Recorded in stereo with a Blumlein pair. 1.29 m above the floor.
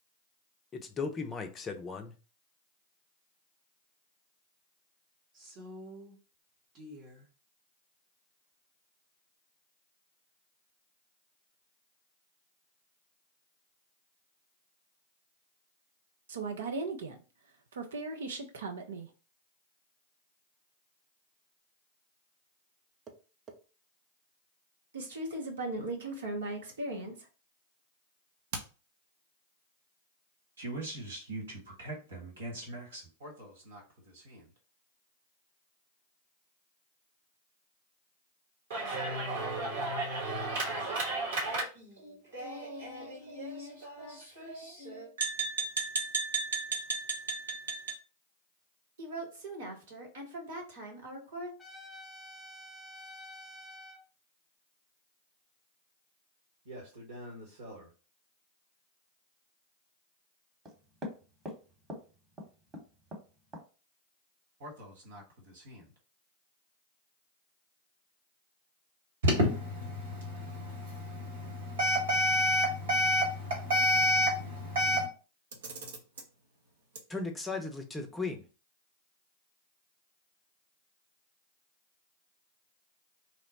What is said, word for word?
"It's Dopey Mike," said one. So dear. So I got in again, for fear he should come at me. This truth is abundantly confirmed by experience. She wishes you to protect them against Maxim. Porthos knocked with his hand. He wrote soon after, and from that time our court... Yes, they're down in the cellar. Porthos knocked with his hand. Turned excitedly to the queen.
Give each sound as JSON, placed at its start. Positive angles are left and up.
{"t": 0.7, "sound": "a man speaking", "azimuth_deg": 20, "distance_m": 0.5}
{"t": 5.3, "sound": "a woman speaking", "azimuth_deg": -40, "distance_m": 0.9}
{"t": 16.3, "sound": "a woman speaking", "azimuth_deg": -60, "distance_m": 0.6}
{"t": 23.1, "sound": "tapping", "azimuth_deg": -25, "distance_m": 0.6}
{"t": 24.9, "sound": "a woman speaking", "azimuth_deg": -65, "distance_m": 0.8}
{"t": 28.5, "sound": "hammering", "azimuth_deg": -50, "distance_m": 0.6}
{"t": 30.6, "sound": "a man speaking", "azimuth_deg": -65, "distance_m": 1.5}
{"t": 33.2, "sound": "a man speaking", "azimuth_deg": -60, "distance_m": 1.4}
{"t": 38.7, "sound": "a clap", "azimuth_deg": -60, "distance_m": 1.1}
{"t": 41.8, "sound": "singing", "azimuth_deg": -65, "distance_m": 1.4}
{"t": 45.2, "sound": "tapping", "azimuth_deg": -70, "distance_m": 0.6}
{"t": 49.0, "sound": "a woman speaking", "azimuth_deg": -55, "distance_m": 1.2}
{"t": 51.6, "sound": "a trumpet", "azimuth_deg": 5, "distance_m": 0.6}
{"t": 56.6, "sound": "a man speaking", "azimuth_deg": -65, "distance_m": 1.2}
{"t": 60.6, "sound": "knocking", "azimuth_deg": -20, "distance_m": 1.1}
{"t": 64.6, "sound": "a man speaking", "azimuth_deg": -55, "distance_m": 1.4}
{"t": 69.2, "sound": "an alarm", "azimuth_deg": -65, "distance_m": 1.4}
{"t": 75.5, "sound": "a camera shutter", "azimuth_deg": -60, "distance_m": 0.7}
{"t": 77.1, "sound": "a man speaking", "azimuth_deg": 10, "distance_m": 0.7}